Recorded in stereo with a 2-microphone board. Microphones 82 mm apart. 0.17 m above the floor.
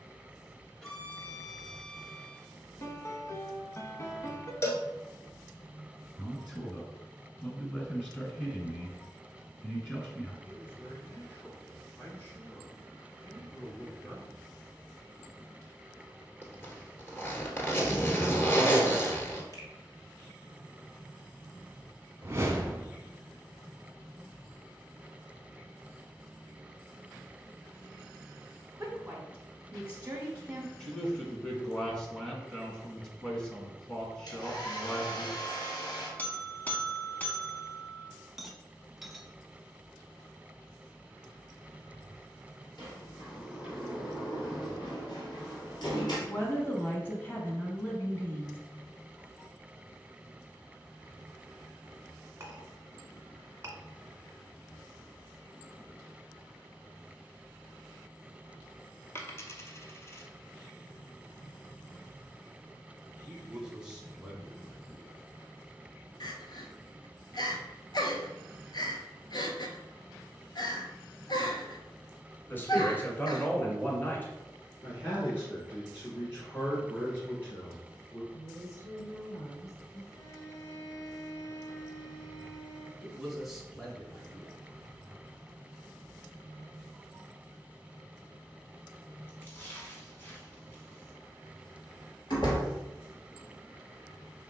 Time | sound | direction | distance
0.8 | a violin | 5° left (ahead or behind) | 0.9 m
2.8 | a piano | 40° left (ahead or behind) | 0.5 m
4.6 | a cowbell | 35° left (ahead or behind) | 0.7 m
6.2 | a man speaking | 15° left (ahead or behind) | 1.7 m
10.4 | a man speaking | 25° left (ahead or behind) | 1.8 m
16.4 | a zipper | 30° left (ahead or behind) | 1.0 m
19.5 | a finger snap | 45° left (ahead or behind) | 1.4 m
22.2 | a whoosh | 30° right (ahead or behind) | 0.8 m
28.8 | a woman speaking | 20° right (ahead or behind) | 1.2 m
30.8 | a man speaking | 10° left (ahead or behind) | 1.3 m
34.3 | a hair dryer | 55° left (ahead or behind) | 1.8 m
36.2 | a buzzer | 20° left (ahead or behind) | 0.7 m
38.4 | a rattle | 5° right (ahead or behind) | 0.5 m
42.8 | a sliding door | 55° left (ahead or behind) | 1.9 m
46.3 | a woman speaking | 25° left (ahead or behind) | 1.1 m
52.4 | a clink | 30° right (ahead or behind) | 1.2 m
59.1 | a dropped coin | 35° left (ahead or behind) | 0.8 m
63.3 | a man speaking | 10° right (ahead or behind) | 1.2 m
66.2 | crying | 65° left (ahead or behind) | 0.7 m
72.5 | a man speaking | 25° left (ahead or behind) | 1.3 m
74.8 | a man speaking | 30° left (ahead or behind) | 1.4 m
78.3 | a woman speaking | 40° left (ahead or behind) | 1.5 m
80.1 | a violin | 20° left (ahead or behind) | 1.5 m
83.0 | a man speaking | 5° right (ahead or behind) | 1.1 m
89.3 | a splash | 25° left (ahead or behind) | 1.2 m
92.3 | a door slam | 65° left (ahead or behind) | 2 m